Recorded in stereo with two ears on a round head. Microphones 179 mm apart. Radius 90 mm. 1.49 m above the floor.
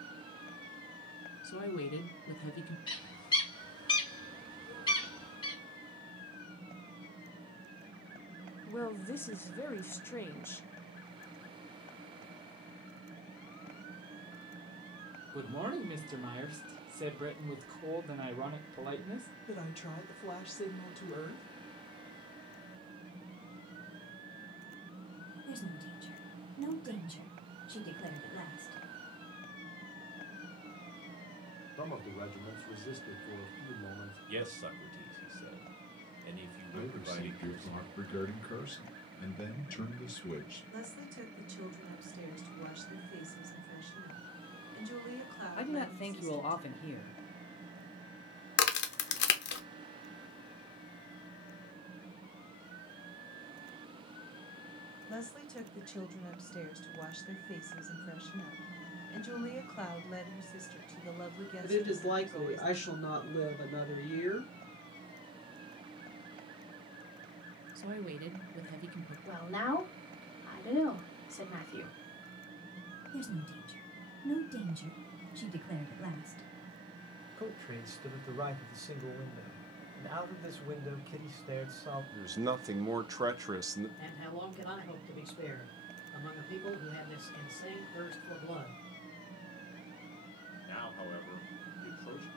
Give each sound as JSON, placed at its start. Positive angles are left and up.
{"t": 1.4, "sound": "a woman speaking", "side_deg": 75, "distance_m": 0.7}
{"t": 2.9, "sound": "a bird", "side_deg": 25, "distance_m": 2.0}
{"t": 8.7, "sound": "a woman speaking", "side_deg": 10, "distance_m": 0.7}
{"t": 15.3, "sound": "a man speaking", "side_deg": -20, "distance_m": 1.3}
{"t": 19.5, "sound": "a woman speaking", "side_deg": 30, "distance_m": 2.5}
{"t": 25.5, "sound": "a woman speaking", "side_deg": 25, "distance_m": 1.9}
{"t": 31.8, "sound": "a man speaking", "side_deg": 25, "distance_m": 1.4}
{"t": 34.3, "sound": "a man speaking", "side_deg": -40, "distance_m": 1.3}
{"t": 36.7, "sound": "a man speaking", "side_deg": 45, "distance_m": 2.0}
{"t": 40.7, "sound": "a woman speaking", "side_deg": -60, "distance_m": 1.8}
{"t": 45.5, "sound": "a man speaking", "side_deg": 30, "distance_m": 0.9}
{"t": 48.6, "sound": "a crack", "side_deg": 60, "distance_m": 0.8}
{"t": 55.1, "sound": "a woman speaking", "side_deg": 5, "distance_m": 1.1}
{"t": 61.6, "sound": "a woman speaking", "side_deg": 35, "distance_m": 2.0}
{"t": 67.8, "sound": "a woman speaking", "side_deg": -45, "distance_m": 0.6}
{"t": 69.2, "sound": "a woman speaking", "side_deg": 15, "distance_m": 2.5}
{"t": 73.1, "sound": "a woman speaking", "side_deg": 10, "distance_m": 3.5}
{"t": 77.4, "sound": "a man speaking", "side_deg": -20, "distance_m": 1.6}
{"t": 82.1, "sound": "a man speaking", "side_deg": -20, "distance_m": 0.6}
{"t": 84.0, "sound": "a man speaking", "side_deg": 25, "distance_m": 2.0}
{"t": 90.7, "sound": "a man speaking", "side_deg": 25, "distance_m": 1.1}